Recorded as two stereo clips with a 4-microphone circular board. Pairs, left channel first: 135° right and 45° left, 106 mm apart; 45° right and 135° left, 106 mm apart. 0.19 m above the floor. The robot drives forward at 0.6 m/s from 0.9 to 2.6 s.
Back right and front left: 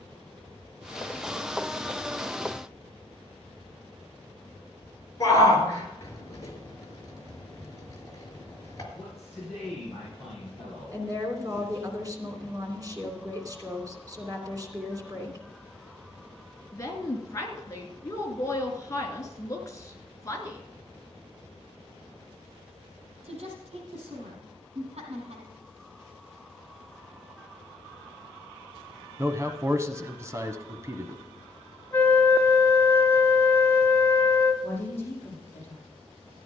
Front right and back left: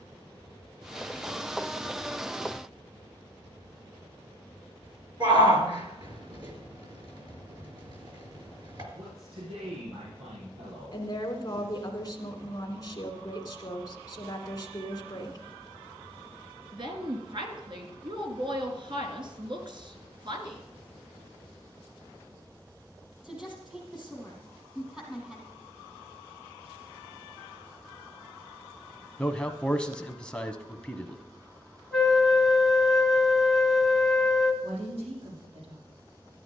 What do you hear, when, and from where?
5.2 s a shout: 170° left, 4 m
8.9 s a man speaking: 135° left, 5 m
10.9 s a woman speaking: straight ahead, 2.5 m
16.7 s a woman speaking: 170° left, 2.5 m
23.2 s a woman speaking: 55° left, 5.5 m
29.2 s a man speaking: 25° left, 1.1 m
31.9 s a flute: 125° right, 1.2 m
34.6 s a woman speaking: 155° left, 5.5 m